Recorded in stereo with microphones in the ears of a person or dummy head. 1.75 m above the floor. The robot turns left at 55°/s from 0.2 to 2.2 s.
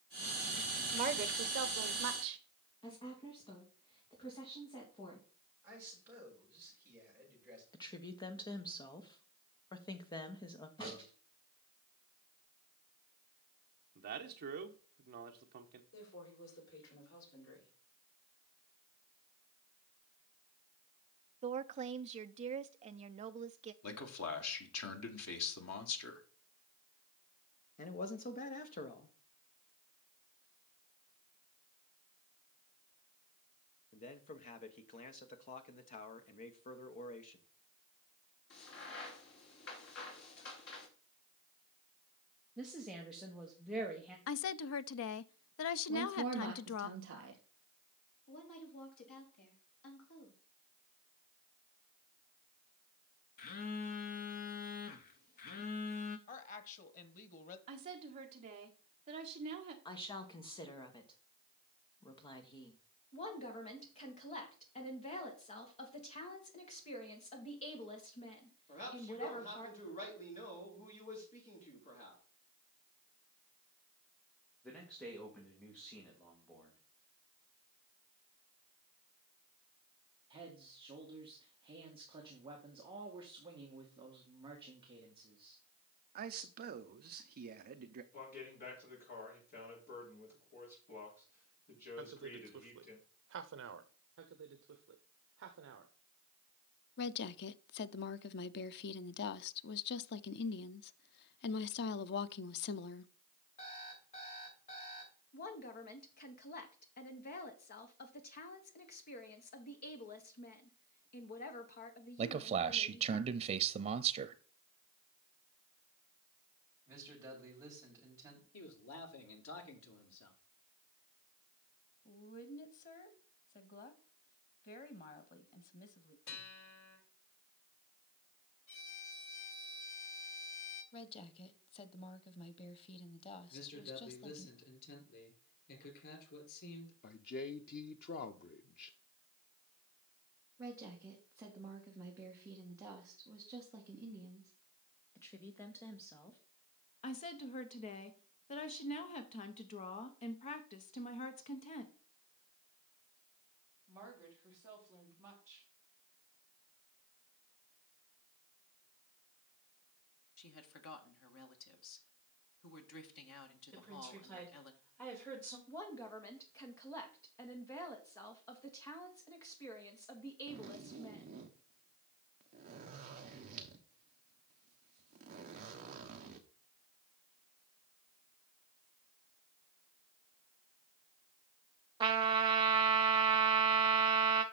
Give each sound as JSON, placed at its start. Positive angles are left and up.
{"t": 0.9, "sound": "a woman speaking", "azimuth_deg": -35, "distance_m": 1.1}
{"t": 2.8, "sound": "a woman speaking", "side_deg": 25, "distance_m": 2.5}
{"t": 5.6, "sound": "a man speaking", "side_deg": -10, "distance_m": 5.5}
{"t": 7.7, "sound": "a woman speaking", "side_deg": 20, "distance_m": 1.2}
{"t": 10.8, "sound": "a crack", "side_deg": 20, "distance_m": 4.0}
{"t": 13.9, "sound": "a man speaking", "side_deg": -50, "distance_m": 1.0}
{"t": 15.9, "sound": "a woman speaking", "side_deg": 85, "distance_m": 6.0}
{"t": 21.4, "sound": "a woman speaking", "side_deg": -35, "distance_m": 0.5}
{"t": 23.8, "sound": "a man speaking", "side_deg": 85, "distance_m": 1.8}
{"t": 27.8, "sound": "a man speaking", "side_deg": 40, "distance_m": 1.2}
{"t": 33.9, "sound": "a man speaking", "side_deg": 40, "distance_m": 1.1}
{"t": 38.5, "sound": "a crack", "side_deg": 70, "distance_m": 3.0}
{"t": 42.6, "sound": "a woman speaking", "side_deg": 0, "distance_m": 1.4}
{"t": 44.3, "sound": "a woman speaking", "side_deg": 70, "distance_m": 0.5}
{"t": 45.9, "sound": "a woman speaking", "side_deg": -75, "distance_m": 3.0}
{"t": 48.3, "sound": "a woman speaking", "side_deg": 70, "distance_m": 3.5}
{"t": 53.4, "sound": "a phone buzzing", "side_deg": 40, "distance_m": 0.8}
{"t": 56.3, "sound": "a woman speaking", "side_deg": 45, "distance_m": 1.3}
{"t": 57.7, "sound": "a woman speaking", "side_deg": -40, "distance_m": 1.4}
{"t": 59.9, "sound": "a woman speaking", "side_deg": 20, "distance_m": 1.6}
{"t": 63.1, "sound": "a woman speaking", "side_deg": 30, "distance_m": 2.5}
{"t": 68.7, "sound": "a man speaking", "side_deg": 40, "distance_m": 5.0}
{"t": 74.6, "sound": "a man speaking", "side_deg": 5, "distance_m": 2.0}
{"t": 80.3, "sound": "a man speaking", "side_deg": -25, "distance_m": 1.9}
{"t": 86.2, "sound": "a man speaking", "side_deg": -50, "distance_m": 0.7}
{"t": 88.1, "sound": "a man speaking", "side_deg": 45, "distance_m": 5.0}
{"t": 92.0, "sound": "a man speaking", "side_deg": -70, "distance_m": 1.1}
{"t": 94.2, "sound": "a man speaking", "side_deg": -70, "distance_m": 1.1}
{"t": 97.0, "sound": "a woman speaking", "side_deg": 60, "distance_m": 0.6}
{"t": 103.6, "sound": "an alarm clock", "side_deg": 35, "distance_m": 4.0}
{"t": 105.3, "sound": "a woman speaking", "side_deg": 45, "distance_m": 1.4}
{"t": 112.2, "sound": "a man speaking", "side_deg": -35, "distance_m": 0.5}
{"t": 116.9, "sound": "a man speaking", "side_deg": -20, "distance_m": 5.0}
{"t": 118.5, "sound": "a man speaking", "side_deg": 85, "distance_m": 2.5}
{"t": 122.0, "sound": "a woman speaking", "side_deg": 45, "distance_m": 1.6}
{"t": 126.3, "sound": "a guitar", "side_deg": 70, "distance_m": 7.5}
{"t": 128.7, "sound": "a violin", "side_deg": 70, "distance_m": 4.0}
{"t": 130.9, "sound": "a woman speaking", "side_deg": 30, "distance_m": 1.0}
{"t": 133.5, "sound": "a man speaking", "side_deg": 60, "distance_m": 5.0}
{"t": 137.0, "sound": "a man speaking", "side_deg": 50, "distance_m": 0.6}
{"t": 140.6, "sound": "a woman speaking", "side_deg": -15, "distance_m": 1.8}
{"t": 145.2, "sound": "a woman speaking", "side_deg": 10, "distance_m": 1.3}
{"t": 147.0, "sound": "a woman speaking", "side_deg": 35, "distance_m": 0.9}
{"t": 153.9, "sound": "a woman speaking", "side_deg": -15, "distance_m": 4.5}
{"t": 160.4, "sound": "a woman speaking", "side_deg": 70, "distance_m": 1.7}
{"t": 163.7, "sound": "a woman speaking", "side_deg": 5, "distance_m": 5.0}
{"t": 165.7, "sound": "a woman speaking", "side_deg": 15, "distance_m": 1.9}
{"t": 170.5, "sound": "a zipper", "side_deg": -40, "distance_m": 1.1}
{"t": 182.0, "sound": "a trumpet", "side_deg": -30, "distance_m": 0.9}